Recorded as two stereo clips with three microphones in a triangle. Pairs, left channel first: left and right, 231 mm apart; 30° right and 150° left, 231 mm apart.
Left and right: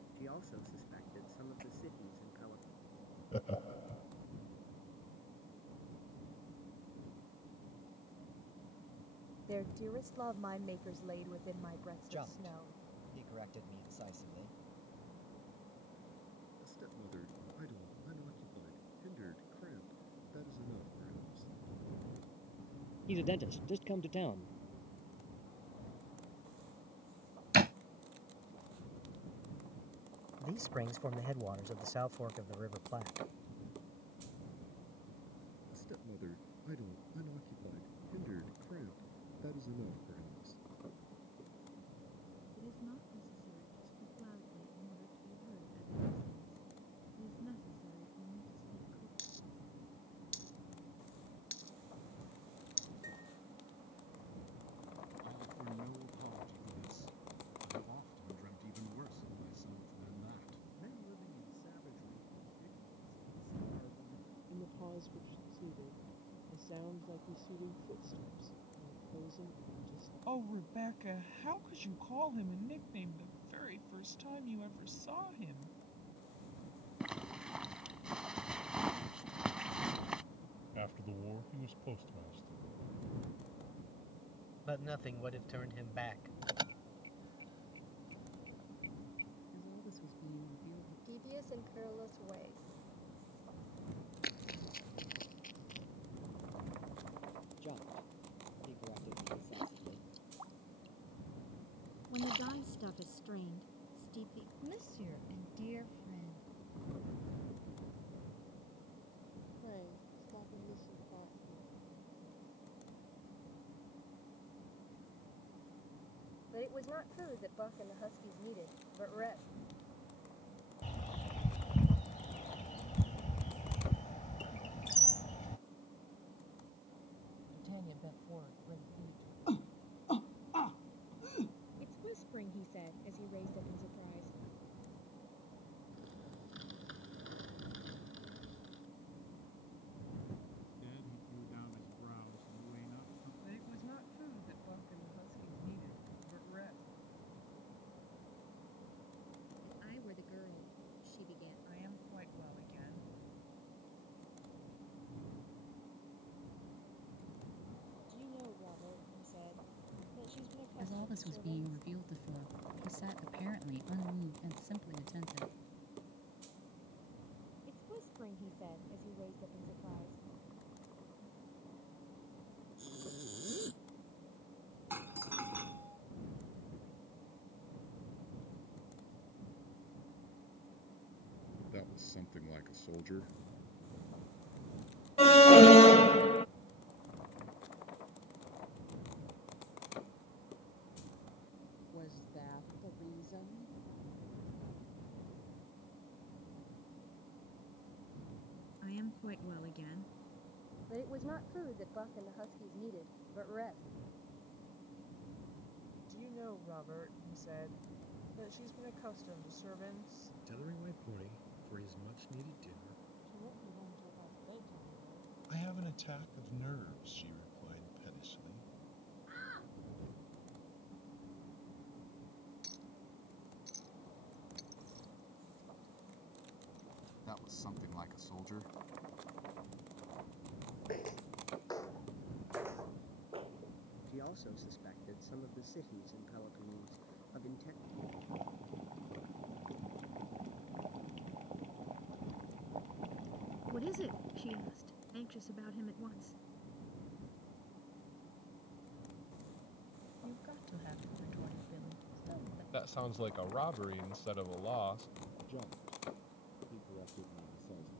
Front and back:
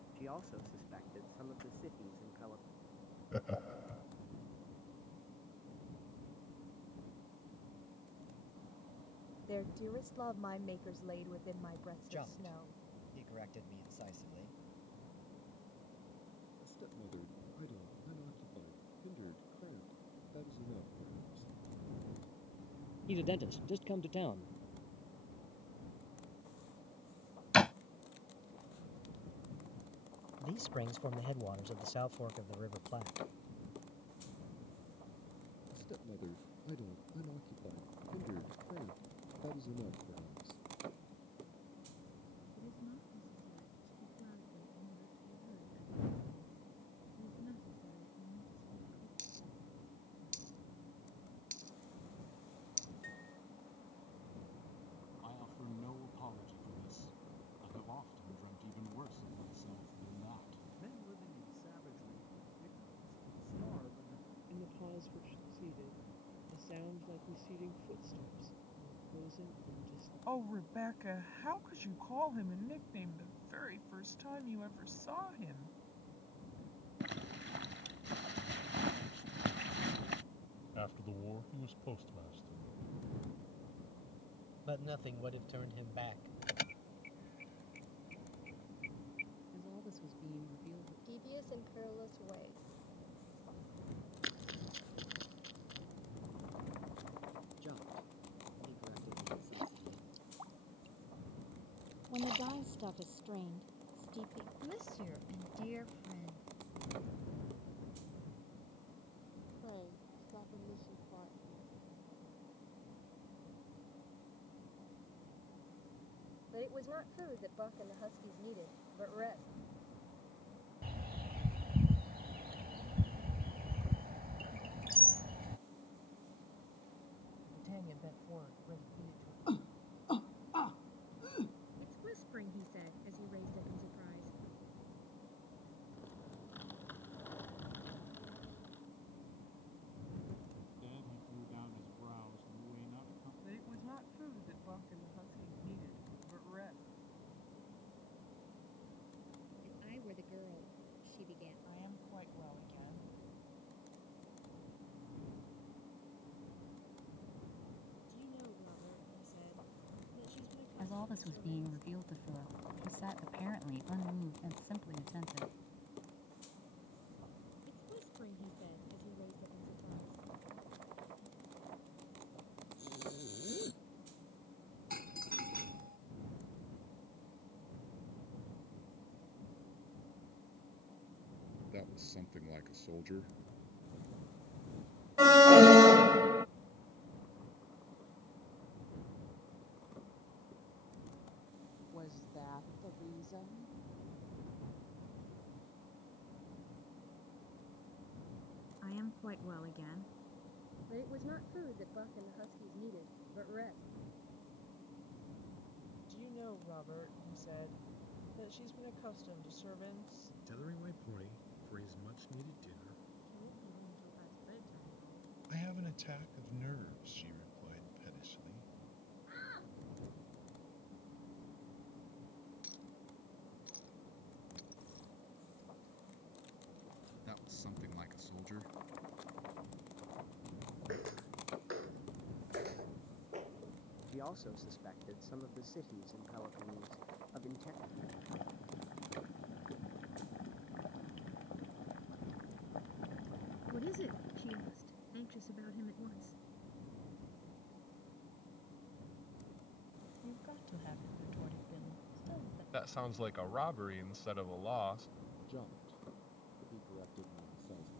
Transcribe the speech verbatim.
She also suspected some of the cities in California. Their dearest love my makers laid within my breast of snow. He corrected me decisively. A stepmother, idle, unoccupied, hindered, cramped. That is enough, perhaps. He's a dentist. Just come to town. These springs form the headwaters of the South Fork of the River Platte. A stepmother, idle, unoccupied, hindered, cramped. That is enough, perhaps. It is not necessary to speak loudly in order to be heard at a distance. It is necessary only to speak clearly. I offer no apology for this. I have often dreamt even worse of myself than that. Men living in savagery and ignorance starve in the pause which succeeded. A sound like receding footsteps. Oh, Rebecca, how could you call him a nickname the very first time you ever saw him? After the war, he was postmaster. But nothing would have turned him back. As all this was being revealed, a devious and perilous way. When the dye stuff is strained, steeply, Monsieur and dear friend. Pray, stop and listen quietly. But it was not food that Buck and the Huskies needed, but rest. Britannia bent forward, ready to feed. He said, as he raised it in surprise. Then he threw down his brows in a way not to come. It was not food that Buck and the Huskies needed, but rest. If I were the girl, she began. I am quite well again. Do you know, Robert, he said, that she's been a As all this was being revealed to Philip, he sat apparently unmoved and simply attentive. It's whispering, he said, as he raised it in surprise. That was something like a soldier. Was that the reason? I am quite well again. But it was not food that Buck and the Huskies needed, but rest. Do you know, Robert, he said, that she's been accustomed to servants? Tethering my pony for his much-needed dinner. She won't be home till past bedtime. I have an attack of nerves, she replied pettishly. That was something like a soldier. She also suspected some of the cities in Peloponnese of intent. What is it? She asked, anxious about him at once. You've got to have it, retorted Billy. That. that sounds like a robbery instead of a loss. Jumped. He corrected me decisively.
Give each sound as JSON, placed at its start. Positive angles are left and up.
{"t": 0.1, "sound": "a man speaking", "azimuth_deg": 65}
{"t": 1.6, "sound": "tearing paper", "azimuth_deg": -40}
{"t": 3.3, "sound": "laughter", "azimuth_deg": 55}
{"t": 9.5, "sound": "a woman speaking", "azimuth_deg": -55}
{"t": 12.1, "sound": "a man speaking", "azimuth_deg": -50}
{"t": 16.6, "sound": "a man speaking", "azimuth_deg": -90}
{"t": 23.1, "sound": "a man speaking", "azimuth_deg": 30}
{"t": 27.5, "sound": "a door slam", "azimuth_deg": -115}
{"t": 30.4, "sound": "a man speaking", "azimuth_deg": -30}
{"t": 35.7, "sound": "a man speaking", "azimuth_deg": -100}
{"t": 42.6, "sound": "a woman speaking", "azimuth_deg": 0}
{"t": 49.2, "sound": "a dropped coin", "azimuth_deg": 100}
{"t": 53.0, "sound": "a piano", "azimuth_deg": -15}
{"t": 55.2, "sound": "a man speaking", "azimuth_deg": -85}
{"t": 60.7, "sound": "a man speaking", "azimuth_deg": 60}
{"t": 64.5, "sound": "a woman speaking", "azimuth_deg": -160}
{"t": 70.3, "sound": "a woman speaking", "azimuth_deg": -135}
{"t": 77.0, "sound": "a zipper", "azimuth_deg": -175}
{"t": 80.8, "sound": "a man speaking", "azimuth_deg": -75}
{"t": 84.7, "sound": "a man speaking", "azimuth_deg": 170}
{"t": 86.4, "sound": "an alarm", "azimuth_deg": -30}
{"t": 89.5, "sound": "a woman speaking", "azimuth_deg": 65}
{"t": 91.0, "sound": "a woman speaking", "azimuth_deg": -45}
{"t": 94.2, "sound": "running footsteps", "azimuth_deg": 135}
{"t": 97.6, "sound": "a man speaking", "azimuth_deg": 145}
{"t": 99.5, "sound": "a splash", "azimuth_deg": -150}
{"t": 102.1, "sound": "a woman speaking", "azimuth_deg": 85}
{"t": 104.6, "sound": "a woman speaking", "azimuth_deg": -120}
{"t": 109.6, "sound": "a woman speaking", "azimuth_deg": 35}
{"t": 116.5, "sound": "a woman speaking", "azimuth_deg": 130}
{"t": 120.8, "sound": "a bird", "azimuth_deg": 130}
{"t": 127.5, "sound": "a woman speaking", "azimuth_deg": -145}
{"t": 129.5, "sound": "a shout", "azimuth_deg": 30}
{"t": 131.8, "sound": "a woman speaking", "azimuth_deg": 150}
{"t": 135.9, "sound": "typing on a keyboard", "azimuth_deg": -110}
{"t": 140.8, "sound": "a man speaking", "azimuth_deg": 95}
{"t": 143.4, "sound": "a woman speaking", "azimuth_deg": 70}
{"t": 149.6, "sound": "a woman speaking", "azimuth_deg": 95}
{"t": 151.7, "sound": "a woman speaking", "azimuth_deg": -85}
{"t": 158.1, "sound": "a woman speaking", "azimuth_deg": -25}
{"t": 160.8, "sound": "a woman speaking", "azimuth_deg": -110}
{"t": 167.7, "sound": "a woman speaking", "azimuth_deg": -10}
{"t": 172.8, "sound": "a zipper", "azimuth_deg": -70}
{"t": 174.9, "sound": "a doorbell", "azimuth_deg": -170}
{"t": 181.7, "sound": "a man speaking", "azimuth_deg": 110}
{"t": 185.2, "sound": "an alarm", "azimuth_deg": 100}
{"t": 191.9, "sound": "a woman speaking", "azimuth_deg": 40}
{"t": 198.8, "sound": "a woman speaking", "azimuth_deg": 45}
{"t": 200.9, "sound": "a woman speaking", "azimuth_deg": -175}
{"t": 206.1, "sound": "a woman speaking", "azimuth_deg": -35}
{"t": 210.5, "sound": "a man speaking", "azimuth_deg": -50}
{"t": 213.3, "sound": "a woman speaking", "azimuth_deg": -25}
{"t": 215.5, "sound": "a man speaking", "azimuth_deg": 135}
{"t": 219.3, "sound": "a shout", "azimuth_deg": -65}
{"t": 222.6, "sound": "a clink", "azimuth_deg": -125}
{"t": 227.2, "sound": "a man speaking", "azimuth_deg": 160}
{"t": 230.9, "sound": "footsteps", "azimuth_deg": 135}
{"t": 234.1, "sound": "a man speaking", "azimuth_deg": 55}
{"t": 237.8, "sound": "boiling", "azimuth_deg": -35}
{"t": 243.7, "sound": "a woman speaking", "azimuth_deg": 0}
{"t": 250.2, "sound": "a woman speaking", "azimuth_deg": -65}
{"t": 252.7, "sound": "a man speaking", "azimuth_deg": 60}
{"t": 255.5, "sound": "a man speaking", "azimuth_deg": 35}